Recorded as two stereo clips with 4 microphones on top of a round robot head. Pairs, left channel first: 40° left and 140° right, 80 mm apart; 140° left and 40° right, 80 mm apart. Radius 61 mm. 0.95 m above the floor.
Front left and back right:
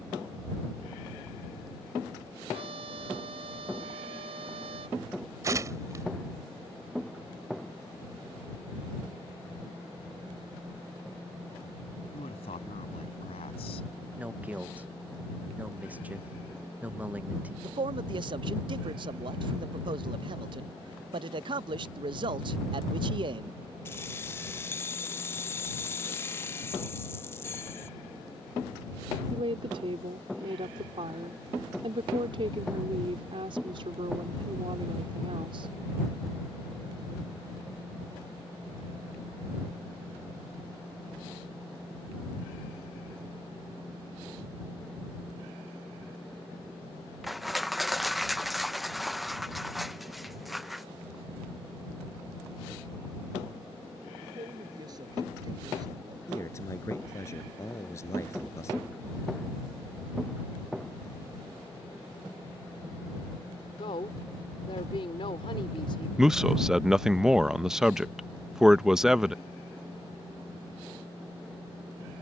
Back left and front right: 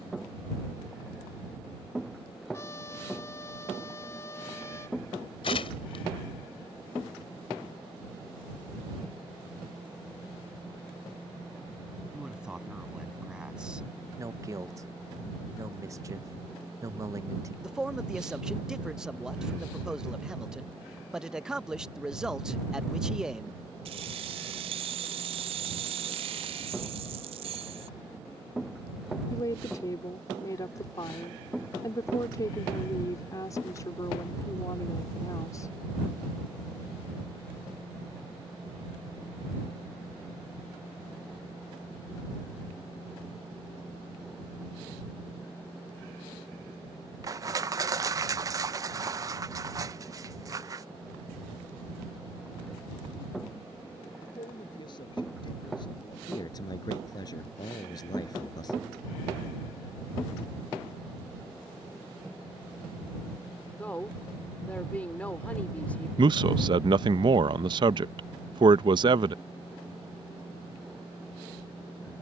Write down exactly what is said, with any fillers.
No guilt, no mischief, no malignity. The form of the assumption differed somewhat from the proposal of Hamilton, but it accomplished the result at which he aimed. He laid the table, made up the fire, and before taking her leave, asked Mister Verwin if he wanted anything else. Here, to my great pleasure, all was life and bustle. So, there being no honeybees here... Musso said nothing more on the subject, for it was evident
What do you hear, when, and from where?
2.5 s a trumpet: 160° right
5.4 s tearing paper: 165° left
12.1 s a man speaking: 40° left
14.2 s a man speaking: 75° right
17.6 s a man speaking: 120° right
23.9 s keys jangling: 25° right
29.3 s a woman speaking: 165° right
47.2 s crushing: 55° right
54.2 s a man speaking: 175° left
56.3 s a man speaking: 95° left
63.8 s a woman speaking: 65° left
66.2 s a man speaking: 60° right